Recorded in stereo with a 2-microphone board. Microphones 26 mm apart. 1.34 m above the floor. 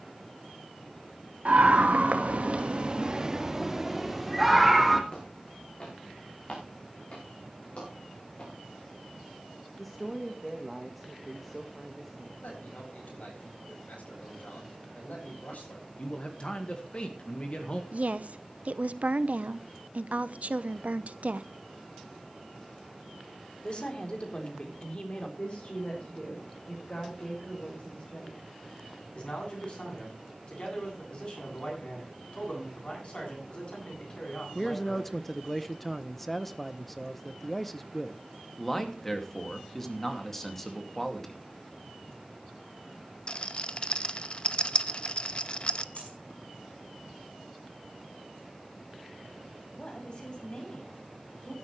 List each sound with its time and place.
1.4 s a scream: 80° right, 2 m; by 5.0 s 5° left (ahead or behind), 4.5 m
5.1 s footsteps: 45° left (ahead or behind), 6.5 m; by 8.5 s 55° left (ahead or behind), 9 m
9.8 s a woman speaking: centre (ahead or behind), 1.5 m
12.4 s a man speaking: 85° left, 9 m
16.0 s a man speaking: 45° left (ahead or behind), 1.8 m
17.9 s a woman speaking: 65° right (ahead or behind), 0.9 m
23.6 s a woman speaking: 40° left (ahead or behind), 3.5 m
25.4 s a woman speaking: 45° left (ahead or behind), 6 m
29.1 s a man speaking: 45° left (ahead or behind), 9 m
34.5 s a man speaking: 5° left (ahead or behind), 0.7 m
38.6 s a man speaking: 10° left (ahead or behind), 2.5 m
43.3 s a rattle: 40° left (ahead or behind), 0.7 m
46.0 s a dropped coin: 60° left (ahead or behind), 6 m
49.7 s a woman speaking: 40° left (ahead or behind), 7 m